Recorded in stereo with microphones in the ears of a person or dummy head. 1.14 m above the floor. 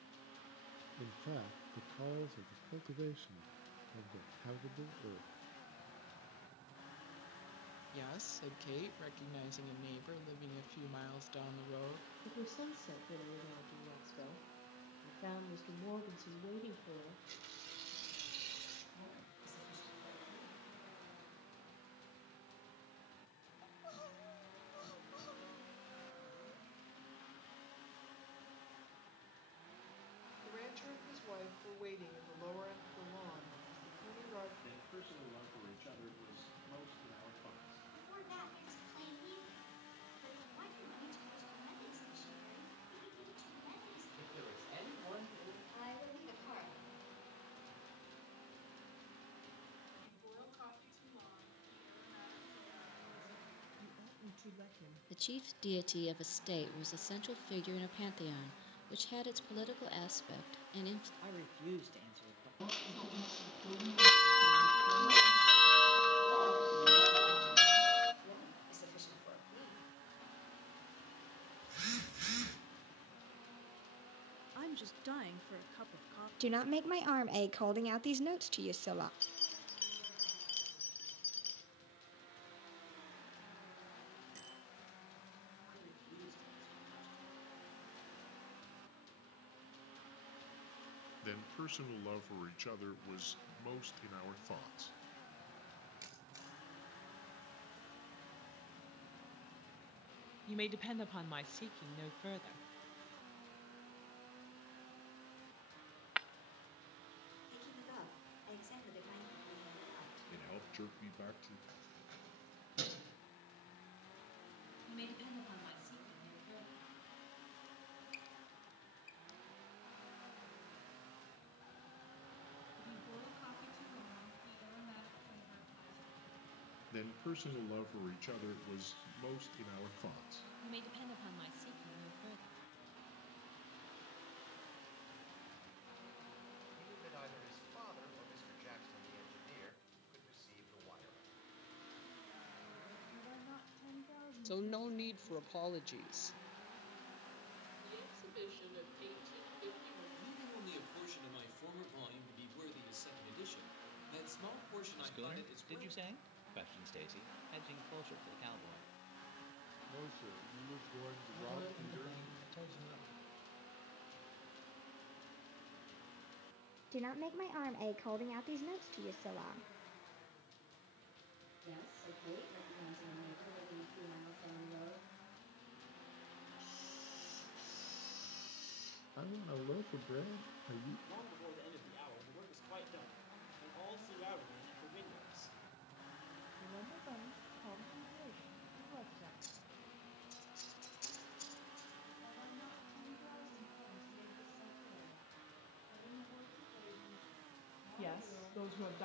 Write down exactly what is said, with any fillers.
In fact, the cause of the cultivation of the habitable earth. Yes, said Kate, recognizing a neighbor living a few miles down the road. It was sunset when I arrived in Roscoe. I found Mister Morganson waiting for her. The rancher and his wife were waiting in the lower end of the lawn as the Pony Rod and personal love for each other was most in our thoughts. Before that, it's plain view. But the wonder means it was tremendous, missionary. Tremendous. If there was any one thing, I would leave it hard. Boil coffee to long, The chief deity of a state was a central figure in a pantheon, which had its political aspect and influence. I refuse to answer the question. One is sufficient for a queen. I'm just dying for a cup of coffee. Do not make my arm ache holding out these notes to you, Scylla. Then personal love for each other was most in our thoughts. You may depend upon my seeking no further. Picking it up, I examined it minutely in the light. It helped jerk me back to... You may depend upon my seeking no further. If you boil coffee too long, the aromatic flavor flies off. Then personal love for each other was most in our thoughts. You may depend upon my seeking no further. He knew that either his father or Mister Jackson, the engineer, could receive the wireless. Have I not ten thousand? So no need for apologies. The exhibition of eighteen fifty-one. Leaving only a portion of my former volume to be worthy of second edition, that small portion I thought it is worth. Did you say? Questioned Stacy, edging closer to the cowboy. No, sir. You was going to rob Peter. Occasionally. Do not make my arm ache holding out these notes to you, Scylla. Yes, said Kate, recognizing a neighbor living a few miles down the road. I want a loaf of bread. Are you? Long before the end of the hour, the work was quite done, and all flew out again at the windows. Remember, Bunny, concentration is life sacrifice. Have I not ten thousand pens made this life there? But in the words of Lady, yes, those who have died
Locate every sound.
1.0 s a man speaking: 60° right (ahead or behind), 0.5 m
7.9 s a woman speaking: 85° left, 0.7 m
12.2 s a woman speaking: 45° left (ahead or behind), 2 m
17.3 s tearing paper: 55° right (ahead or behind), 2.5 m
18.9 s a woman speaking: 80° left, 7 m
23.6 s crying: 30° left (ahead or behind), 1.2 m
30.4 s a woman speaking: 5° left (ahead or behind), 5 m
34.6 s a man speaking: 15° left (ahead or behind), 3 m
37.9 s a woman speaking: 85° left, 7.5 m
44.2 s a woman speaking: 40° right (ahead or behind), 5 m
45.7 s a woman speaking: 40° left (ahead or behind), 4.5 m
49.9 s a woman speaking: 80° left, 7 m
53.8 s a woman speaking: 55° right (ahead or behind), 1.0 m
55.1 s a woman speaking: 35° left (ahead or behind), 0.8 m
61.2 s a man speaking: 35° right (ahead or behind), 1.1 m
62.6 s a chime: 5° left (ahead or behind), 0.6 m
68.2 s a woman speaking: 65° left (ahead or behind), 5.5 m
71.6 s a phone buzzing: 85° right, 4.5 m
74.5 s a woman speaking: 60° right (ahead or behind), 0.6 m
76.4 s a woman speaking: 30° right (ahead or behind), 0.5 m
79.2 s keys jangling: 15° left (ahead or behind), 0.8 m
84.3 s a bicycle bell: 45° right (ahead or behind), 7.5 m
85.7 s a man speaking: 75° left (ahead or behind), 9.5 m
91.2 s a man speaking: 75° left (ahead or behind), 0.8 m
96.0 s a camera shutter: 20° right (ahead or behind), 1.3 m
100.5 s a woman speaking: 5° left (ahead or behind), 0.7 m
106.2 s breaking glass: 10° right (ahead or behind), 0.5 m
107.5 s a woman speaking: 65° left (ahead or behind), 4 m
110.3 s a man speaking: 55° left (ahead or behind), 1.1 m
111.7 s keys jangling: 75° right (ahead or behind), 5 m
114.9 s a woman speaking: 55° left (ahead or behind), 8 m
117.7 s a squeak: 45° left (ahead or behind), 1.1 m
122.8 s a woman speaking: 20° left (ahead or behind), 8 m
126.9 s a man speaking: 70° left (ahead or behind), 1.1 m
130.6 s a woman speaking: 30° right (ahead or behind), 1.1 m
136.8 s a man speaking: 5° left (ahead or behind), 5.5 m
143.1 s a woman speaking: 45° left (ahead or behind), 2.5 m
144.4 s a woman speaking: 35° left (ahead or behind), 0.5 m
147.8 s a woman speaking: 60° right (ahead or behind), 5 m
150.2 s a man speaking: 90° left, 2.5 m
155.0 s a man speaking: 35° right (ahead or behind), 1.1 m
159.9 s a man speaking: 10° right (ahead or behind), 0.8 m
161.3 s a man speaking: 25° left (ahead or behind), 5.5 m
166.9 s a woman speaking: 15° right (ahead or behind), 0.7 m
171.6 s a woman speaking: 60° right (ahead or behind), 5 m
176.6 s a camera shutter: 45° left (ahead or behind), 8.5 m
179.2 s a man speaking: 80° left, 0.8 m
181.1 s a man speaking: 40° left (ahead or behind), 3.5 m
186.6 s a woman speaking: 15° right (ahead or behind), 1.5 m
189.4 s scissors: 50° left (ahead or behind), 4.5 m
192.2 s a woman speaking: 40° left (ahead or behind), 8 m
198.0 s a woman speaking: 40° left (ahead or behind), 1.3 m